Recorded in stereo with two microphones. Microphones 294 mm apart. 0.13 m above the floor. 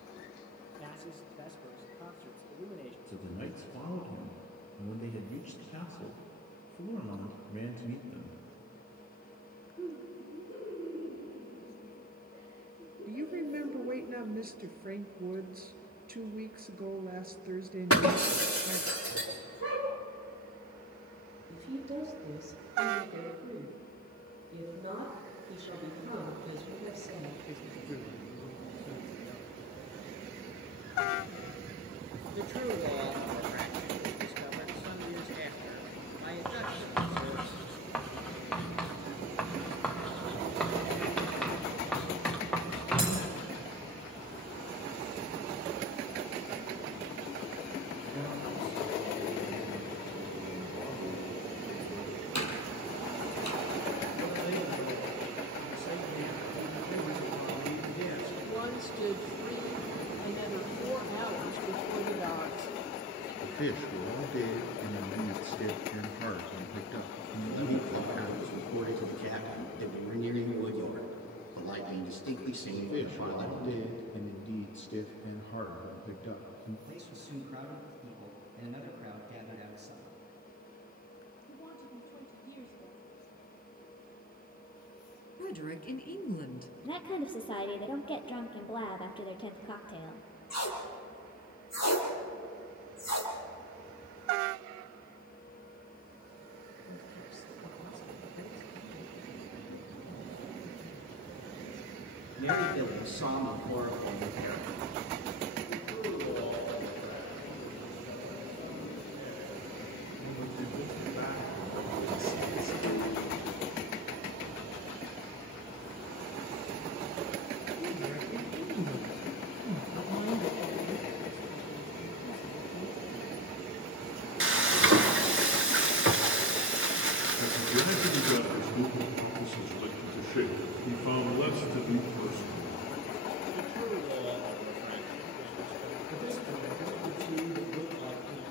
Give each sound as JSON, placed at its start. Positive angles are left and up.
{"t": 0.8, "sound": "a man speaking", "side_deg": 20, "distance_m": 4.0}
{"t": 3.1, "sound": "a man speaking", "side_deg": 25, "distance_m": 3.0}
{"t": 9.8, "sound": "laughter", "side_deg": 25, "distance_m": 6.0}
{"t": 13.1, "sound": "a woman speaking", "side_deg": -30, "distance_m": 1.7}
{"t": 17.9, "sound": "breaking glass", "side_deg": 55, "distance_m": 7.0}
{"t": 21.5, "sound": "a woman speaking", "side_deg": -25, "distance_m": 7.0}
{"t": 27.4, "sound": "a man speaking", "side_deg": 10, "distance_m": 2.5}
{"t": 32.4, "sound": "a man speaking", "side_deg": -40, "distance_m": 1.9}
{"t": 36.5, "sound": "writing", "side_deg": 0, "distance_m": 2.5}
{"t": 43.0, "sound": "breaking glass", "side_deg": -15, "distance_m": 9.5}
{"t": 47.9, "sound": "a man speaking", "side_deg": 0, "distance_m": 8.5}
{"t": 52.4, "sound": "a door slam", "side_deg": 70, "distance_m": 3.5}
{"t": 54.1, "sound": "a man speaking", "side_deg": 65, "distance_m": 7.5}
{"t": 58.4, "sound": "a woman speaking", "side_deg": 15, "distance_m": 4.0}
{"t": 63.4, "sound": "a man speaking", "side_deg": 40, "distance_m": 1.9}
{"t": 67.4, "sound": "a man speaking", "side_deg": 70, "distance_m": 6.0}
{"t": 72.7, "sound": "a man speaking", "side_deg": 40, "distance_m": 4.5}
{"t": 76.9, "sound": "a man speaking", "side_deg": -25, "distance_m": 6.5}
{"t": 81.5, "sound": "a woman speaking", "side_deg": 10, "distance_m": 3.5}
{"t": 85.4, "sound": "a woman speaking", "side_deg": 30, "distance_m": 1.4}
{"t": 86.8, "sound": "a woman speaking", "side_deg": 15, "distance_m": 3.0}
{"t": 90.5, "sound": "tape being pulled", "side_deg": 65, "distance_m": 3.0}
{"t": 96.8, "sound": "a woman speaking", "side_deg": 60, "distance_m": 5.5}
{"t": 102.4, "sound": "a man speaking", "side_deg": 65, "distance_m": 4.0}
{"t": 105.7, "sound": "a man speaking", "side_deg": 30, "distance_m": 6.5}
{"t": 110.2, "sound": "a man speaking", "side_deg": 45, "distance_m": 7.0}
{"t": 112.8, "sound": "a snare drum", "side_deg": 50, "distance_m": 1.6}
{"t": 117.8, "sound": "a woman speaking", "side_deg": -5, "distance_m": 2.5}
{"t": 119.9, "sound": "a woman speaking", "side_deg": 25, "distance_m": 1.3}
{"t": 124.4, "sound": "frying", "side_deg": -45, "distance_m": 1.3}
{"t": 127.4, "sound": "a man speaking", "side_deg": 70, "distance_m": 7.0}
{"t": 133.5, "sound": "a man speaking", "side_deg": -25, "distance_m": 1.7}
{"t": 136.1, "sound": "a man speaking", "side_deg": -20, "distance_m": 8.0}